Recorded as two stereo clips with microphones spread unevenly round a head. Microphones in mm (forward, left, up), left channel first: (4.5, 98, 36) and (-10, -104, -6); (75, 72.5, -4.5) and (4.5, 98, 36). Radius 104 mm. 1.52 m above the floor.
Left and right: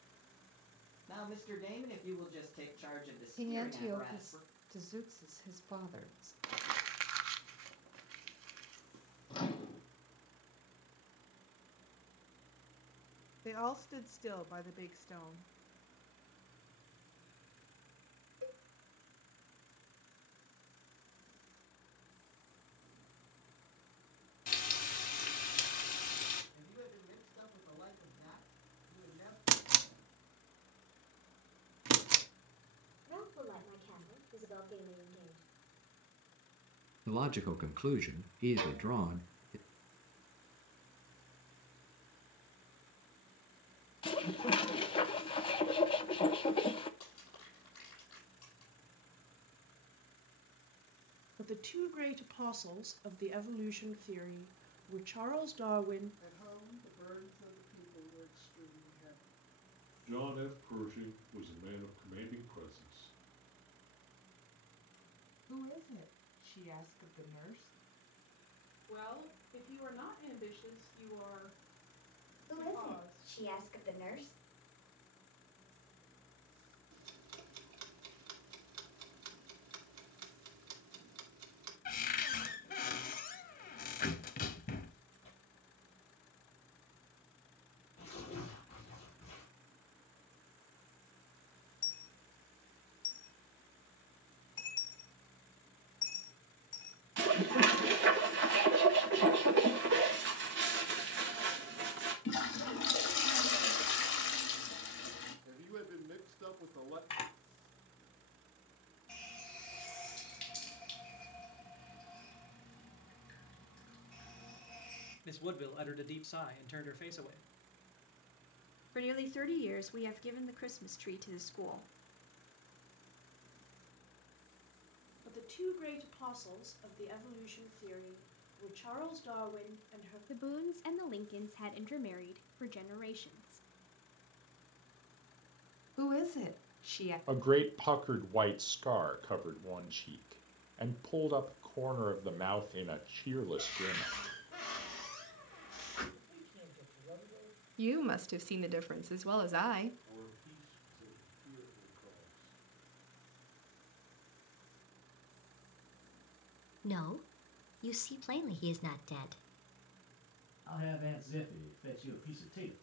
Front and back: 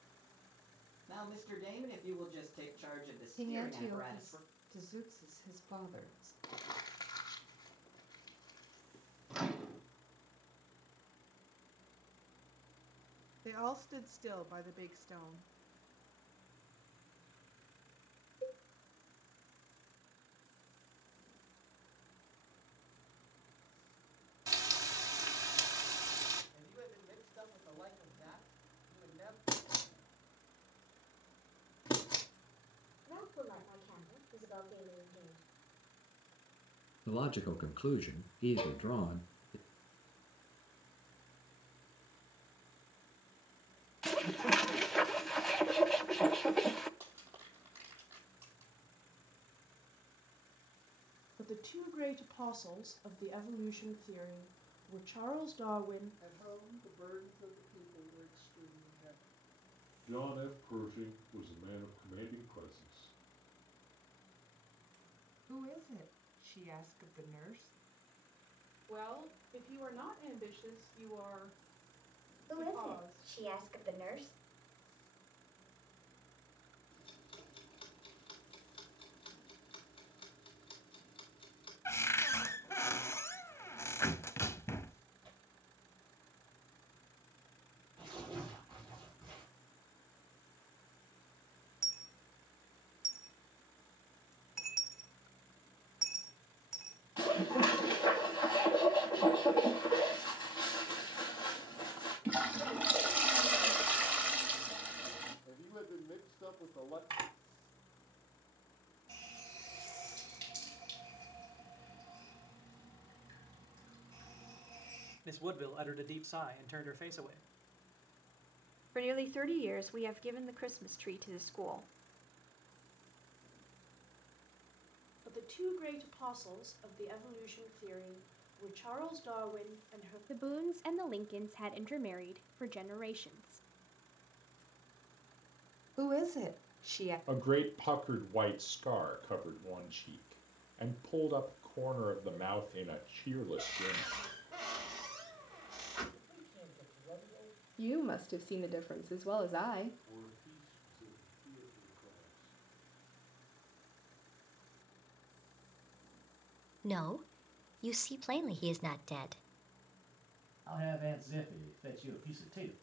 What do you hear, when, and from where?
1.1 s a man speaking: 170° left, 3 m; by 4.4 s 145° left, 4 m
3.4 s a woman speaking: 165° right, 1.3 m
6.4 s crumpling: 75° right, 0.6 m
9.3 s a microwave: 125° left, 0.7 m
13.4 s a woman speaking: 155° left, 0.7 m
18.4 s a cowbell: 80° right, 1.2 m
24.5 s frying: 135° left, 1.2 m
26.5 s a man speaking: 120° left, 5.5 m
29.5 s a camera shutter: 100° right, 0.7 m
33.1 s a woman speaking: 160° right, 4 m
37.1 s a man speaking: 40° right, 1.2 m
38.6 s a violin: 55° right, 0.7 m
44.0 s dishes clattering: 110° left, 0.5 m
47.0 s crushing: 105° left, 6.5 m
51.4 s a woman speaking: 145° right, 1.2 m
56.2 s a woman speaking: 160° left, 3.5 m
60.1 s a man speaking: 145° right, 2.5 m
65.5 s a woman speaking: 105° left, 2.5 m
68.9 s a woman speaking: 135° left, 4 m
72.5 s a woman speaking: 130° left, 7 m
76.9 s ticking: 90° right, 2 m
81.8 s a cupboard door: 35° left, 0.6 m
85.2 s tearing paper: 145° left, 5 m
91.8 s a dropped coin: 125° left, 1.7 m
97.2 s dishes clattering: 135° right, 1.7 m
102.2 s a toilet flushing: 105° left, 1.6 m
105.5 s a man speaking: 125° right, 2.5 m
107.1 s a camera shutter: 150° left, 1.7 m
109.1 s a running tap: 170° left, 3 m
115.2 s a man speaking: 125° left, 1.2 m
119.0 s a woman speaking: 105° left, 1.0 m
125.2 s a woman speaking: 145° left, 3 m
130.3 s a woman speaking: 95° left, 0.5 m
136.0 s a woman speaking: 110° left, 1.1 m
137.3 s a man speaking: 165° right, 0.8 m
143.6 s a cupboard door: 135° left, 7 m
146.2 s a man speaking: 135° right, 4.5 m
147.8 s a woman speaking: 110° right, 0.8 m
150.0 s a man speaking: 140° right, 3.5 m
156.8 s a woman speaking: 80° left, 0.8 m
160.7 s a man speaking: 110° left, 2.5 m